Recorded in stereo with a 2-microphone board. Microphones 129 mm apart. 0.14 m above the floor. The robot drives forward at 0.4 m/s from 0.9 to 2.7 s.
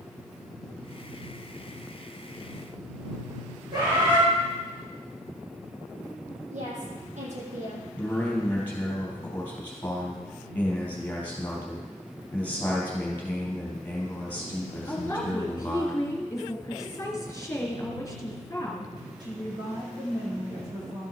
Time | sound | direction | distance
3.7 | a bird | 35° right (ahead or behind) | 4.5 m
6.5 | a woman speaking | 75° right (ahead or behind) | 5 m
8.0 | a man speaking | 15° left (ahead or behind) | 3.5 m
14.9 | a woman speaking | 25° left (ahead or behind) | 2.5 m
19.2 | a woman speaking | 30° right (ahead or behind) | 4.5 m